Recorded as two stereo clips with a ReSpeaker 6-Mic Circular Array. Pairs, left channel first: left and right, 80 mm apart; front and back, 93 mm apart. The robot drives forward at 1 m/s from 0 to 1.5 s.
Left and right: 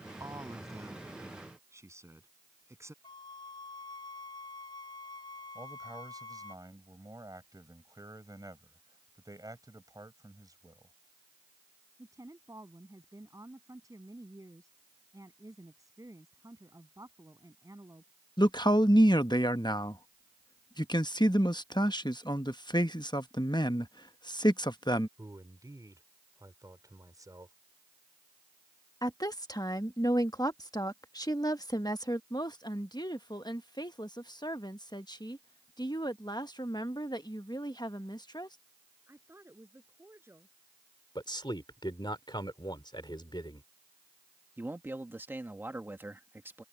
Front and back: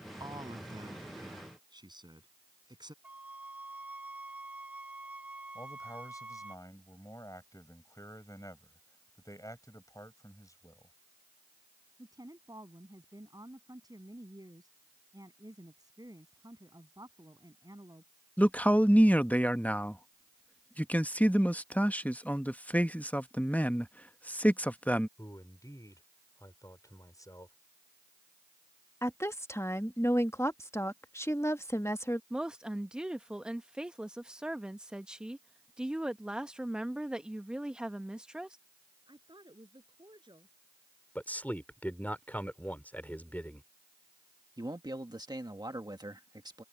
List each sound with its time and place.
0.2 s a man speaking: 140° right; by 2.9 s 145° right
3.0 s a flute: 105° left
5.5 s a man speaking: 50° right
12.0 s a woman speaking: 135° right
18.4 s a man speaking: 70° left
25.2 s a man speaking: 50° right
29.0 s a woman speaking: 55° left
32.3 s a woman speaking: 100° left
39.1 s a woman speaking: 150° right
41.1 s a man speaking: 70° left
44.6 s a man speaking: 150° right